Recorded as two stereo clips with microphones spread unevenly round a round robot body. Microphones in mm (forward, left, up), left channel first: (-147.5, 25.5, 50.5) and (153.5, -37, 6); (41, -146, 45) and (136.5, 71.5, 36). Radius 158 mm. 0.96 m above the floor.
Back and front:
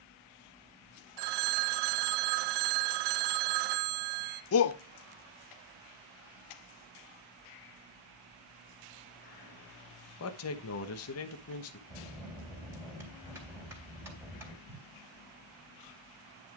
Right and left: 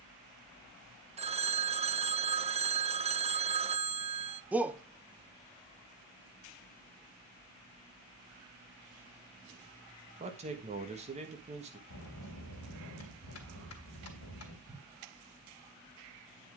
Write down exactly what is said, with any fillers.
어? But take notice, it ain't a Princeton.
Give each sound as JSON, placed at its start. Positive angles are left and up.
{"t": 1.2, "sound": "a phone ringing", "azimuth_deg": 0, "distance_m": 0.6}
{"t": 4.5, "sound": "a shout", "azimuth_deg": 145, "distance_m": 0.6}
{"t": 10.2, "sound": "a man speaking", "azimuth_deg": 125, "distance_m": 1.3}
{"t": 11.9, "sound": "a bell", "azimuth_deg": -95, "distance_m": 3.0}
{"t": 14.7, "sound": "a whoosh", "azimuth_deg": 0, "distance_m": 8.0}